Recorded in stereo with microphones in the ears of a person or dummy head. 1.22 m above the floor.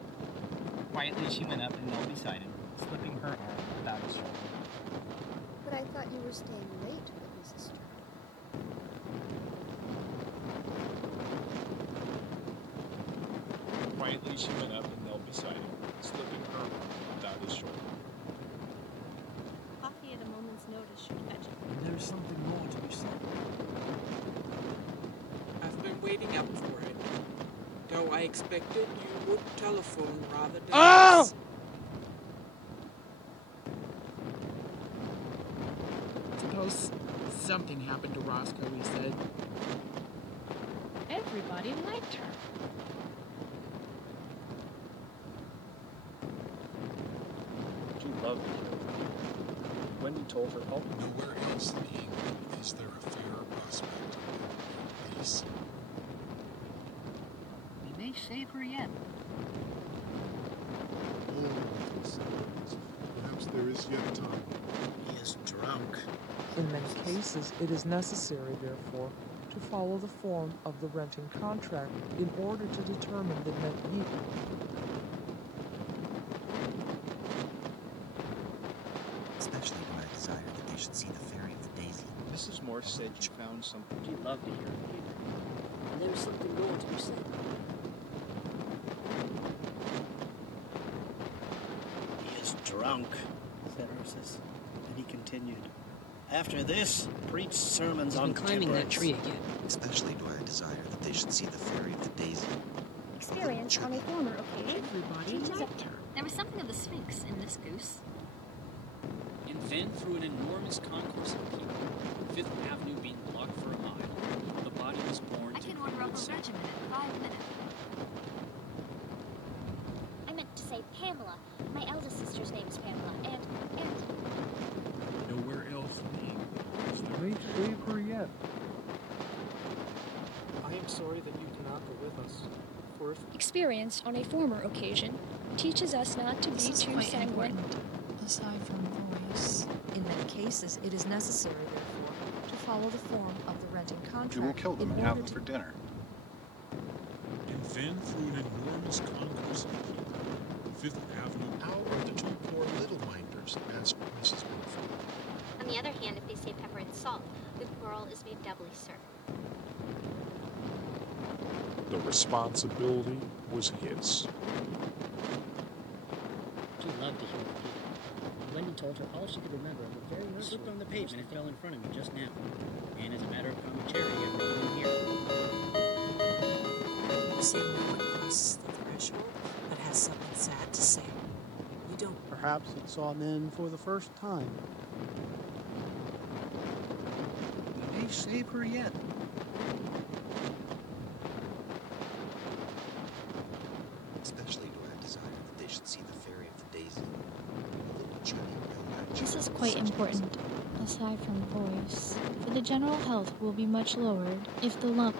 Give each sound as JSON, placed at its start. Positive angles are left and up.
{"t": 0.9, "sound": "a man speaking", "side_deg": 0}
{"t": 5.7, "sound": "a woman speaking", "side_deg": 20}
{"t": 14.0, "sound": "a man speaking", "side_deg": -30}
{"t": 19.8, "sound": "a woman speaking", "side_deg": 30}
{"t": 21.7, "sound": "a man speaking", "side_deg": 55}
{"t": 25.6, "sound": "a woman speaking", "side_deg": -55}
{"t": 30.7, "sound": "a scream", "side_deg": 0}
{"t": 36.4, "sound": "a woman speaking", "side_deg": 35}
{"t": 41.1, "sound": "a woman speaking", "side_deg": 5}
{"t": 48.0, "sound": "a man speaking", "side_deg": -25}
{"t": 50.9, "sound": "a man speaking", "side_deg": -80}
{"t": 57.8, "sound": "a man speaking", "side_deg": 5}
{"t": 61.3, "sound": "a man speaking", "side_deg": -80}
{"t": 65.0, "sound": "a man speaking", "side_deg": 90}
{"t": 66.6, "sound": "a woman speaking", "side_deg": -20}
{"t": 79.4, "sound": "a man speaking", "side_deg": -60}
{"t": 82.3, "sound": "a man speaking", "side_deg": -25}
{"t": 84.0, "sound": "a man speaking", "side_deg": 10}
{"t": 85.9, "sound": "a man speaking", "side_deg": 70}
{"t": 92.2, "sound": "a man speaking", "side_deg": 40}
{"t": 98.1, "sound": "a man speaking", "side_deg": 40}
{"t": 99.7, "sound": "a man speaking", "side_deg": -80}
{"t": 103.2, "sound": "a woman speaking", "side_deg": 15}
{"t": 104.7, "sound": "a woman speaking", "side_deg": 35}
{"t": 106.2, "sound": "a woman speaking", "side_deg": -5}
{"t": 109.5, "sound": "a man speaking", "side_deg": -55}
{"t": 115.5, "sound": "a woman speaking", "side_deg": 85}
{"t": 120.3, "sound": "a woman speaking", "side_deg": -25}
{"t": 125.2, "sound": "a man speaking", "side_deg": 10}
{"t": 127.0, "sound": "a man speaking", "side_deg": -10}
{"t": 130.6, "sound": "a man speaking", "side_deg": -30}
{"t": 133.3, "sound": "a woman speaking", "side_deg": -40}
{"t": 136.5, "sound": "a woman speaking", "side_deg": -85}
{"t": 139.9, "sound": "a woman speaking", "side_deg": -75}
{"t": 144.3, "sound": "a man speaking", "side_deg": -5}
{"t": 147.5, "sound": "a man speaking", "side_deg": -60}
{"t": 151.6, "sound": "a man speaking", "side_deg": -70}
{"t": 155.6, "sound": "a woman speaking", "side_deg": 5}
{"t": 161.9, "sound": "a man speaking", "side_deg": -10}
{"t": 166.8, "sound": "a man speaking", "side_deg": -35}
{"t": 170.4, "sound": "a man speaking", "side_deg": 40}
{"t": 173.9, "sound": "a ringtone", "side_deg": 25}
{"t": 177.3, "sound": "a woman speaking", "side_deg": -65}
{"t": 182.3, "sound": "a man speaking", "side_deg": -20}
{"t": 187.7, "sound": "a man speaking", "side_deg": -65}
{"t": 194.2, "sound": "a man speaking", "side_deg": -55}
{"t": 199.2, "sound": "a woman speaking", "side_deg": -30}